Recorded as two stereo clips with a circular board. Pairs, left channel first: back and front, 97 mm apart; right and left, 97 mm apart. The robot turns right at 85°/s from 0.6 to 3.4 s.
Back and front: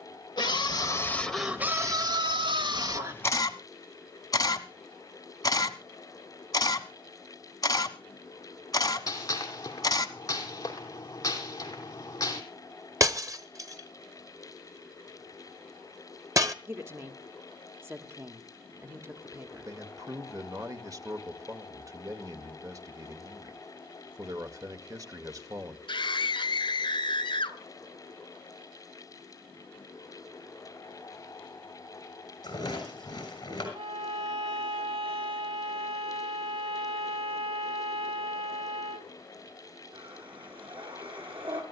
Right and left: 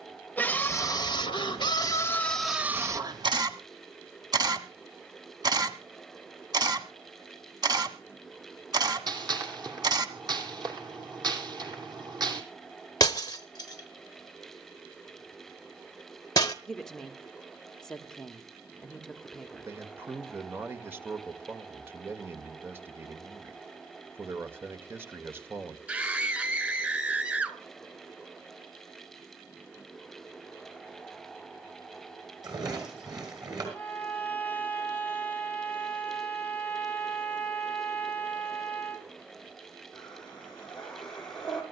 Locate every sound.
0.4 s a scream: 155° right, 1.7 m; by 3.1 s 60° left, 1.7 m
3.2 s a camera shutter: 120° left, 1.3 m; by 10.1 s 130° left, 1.3 m
9.1 s a gunshot: 130° left, 2.5 m
13.0 s breaking glass: 50° right, 1.1 m
16.6 s a woman speaking: 10° right, 1.1 m
19.6 s a man speaking: 35° left, 1.4 m
25.9 s a scream: 160° left, 2.5 m
32.4 s a rattle: 135° left, 7 m
33.8 s a violin: 20° right, 1.1 m
39.9 s breathing: 5° right, 6 m